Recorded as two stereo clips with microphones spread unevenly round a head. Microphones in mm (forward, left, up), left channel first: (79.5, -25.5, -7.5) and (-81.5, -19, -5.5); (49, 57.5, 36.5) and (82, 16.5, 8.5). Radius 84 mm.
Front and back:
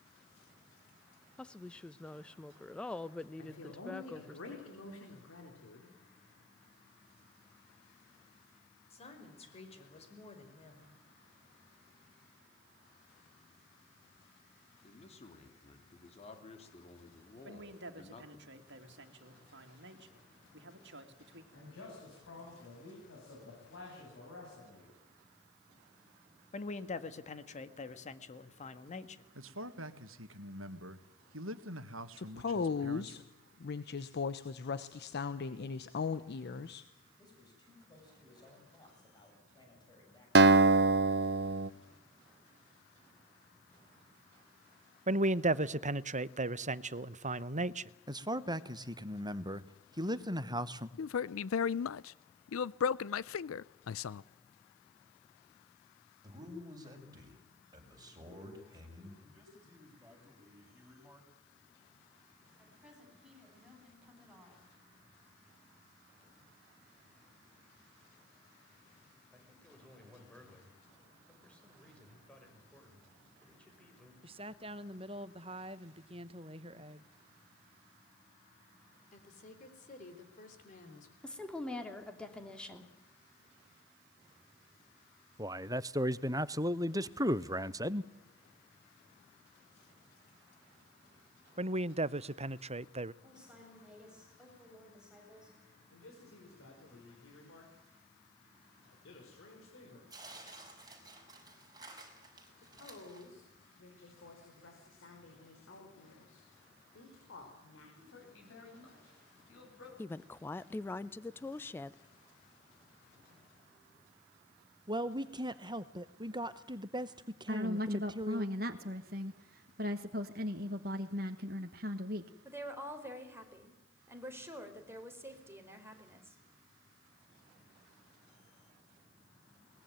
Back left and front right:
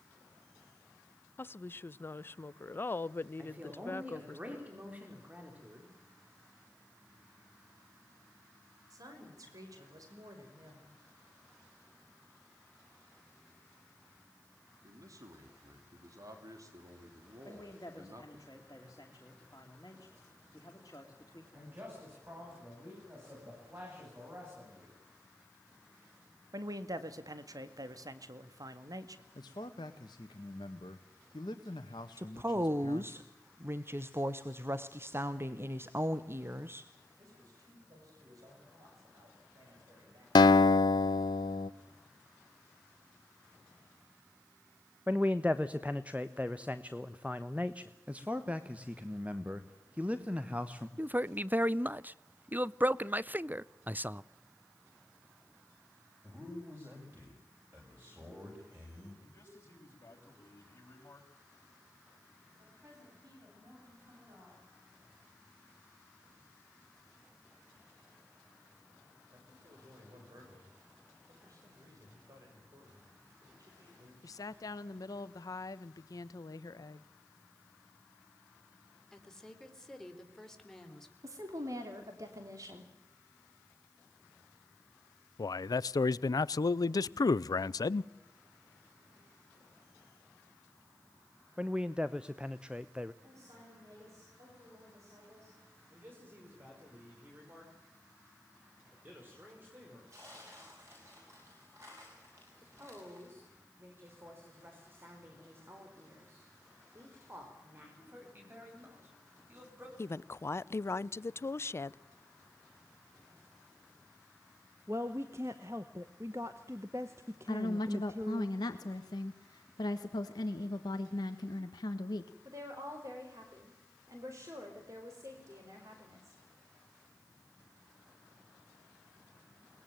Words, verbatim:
Possibly she was not a smoker at all, but needed the tobacco. I feel only a great emotion of gratitude. Simon Screecher was more than willing. In this arrangement, it was obvious that only the law... When we endeavour to penetrate their essential and final nature, we have a choice between... And just as from the weakness of the flesh is a recipe. When we endeavour to penetrate their essential and final nature... As far back as he can remember, he lived in a house... Suppose Wrench's voice was rusty sounding in his own ears. When we endeavour to penetrate their essential and final nature. As far back as he can remember, he lived in a house from... You've hurt me very much. You have broken my finger, I sobbed. The room was empty, and the sword hanging. Just as he was about to leave, he remarked, "At present he has no income at all." I think there was only one burglar, but for some reason he thought it important. She sat down in the middle of the hive and began to lay her egg. At the sacred city, the first man was... A simple matter of definition. Why, that story's been absolutely disproved, Rand said. When we endeavour to penetrate their... Simon Mays, overlord the settlers. And just as he was about to leave, he remarked, "I did a strange thing." Suppose Wrench's voice was rusty sounding in his own ears. We talk, Nathan. Hurt me very much. You have broken... He went quietly round to the tool shed. Well, we can't help it. We got to do the best we can. I don't know much about plowing and that sort of thing, but I suppose any able-bodied man can earn a pound a week. But they were all very happy, and were sure that there was safety in their happiness.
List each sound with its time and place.
1.4 s a woman speaking: 80° left, 0.8 m
3.4 s a man speaking: 5° left, 4.5 m
8.9 s a woman speaking: 55° right, 5.5 m
14.8 s a man speaking: 55° right, 3.5 m
17.4 s a man speaking: 165° right, 2.5 m
21.5 s a man speaking: 5° right, 10 m
26.5 s a man speaking: 50° right, 1.8 m
29.4 s a man speaking: 170° left, 1.7 m
32.2 s a woman speaking: 25° right, 1.1 m
37.2 s a man speaking: 70° right, 8.5 m
40.4 s a guitar: 145° left, 0.7 m
45.1 s a man speaking: 135° right, 0.8 m
48.1 s a man speaking: 115° right, 1.2 m
51.0 s a man speaking: 10° left, 0.5 m
56.2 s a man speaking: 115° right, 6.5 m
59.2 s a man speaking: 90° left, 6.5 m
62.6 s a woman speaking: 95° right, 8.5 m
69.3 s a man speaking: 85° right, 6 m
74.2 s a woman speaking: 115° left, 1.0 m
79.1 s a woman speaking: 50° left, 4 m
81.2 s a woman speaking: 85° right, 3 m
85.4 s a man speaking: 115° left, 0.6 m
91.6 s a man speaking: 130° right, 0.7 m
93.2 s a woman speaking: 95° right, 8.5 m
95.9 s a man speaking: straight ahead, 5 m
100.1 s tearing paper: 115° right, 5.5 m
102.6 s a woman speaking: 5° right, 5.5 m
108.0 s a man speaking: 5° right, 10 m
110.0 s a woman speaking: 75° left, 0.7 m
114.9 s a woman speaking: 115° right, 0.7 m
117.5 s a woman speaking: 135° left, 1.3 m
122.5 s a woman speaking: 105° right, 4 m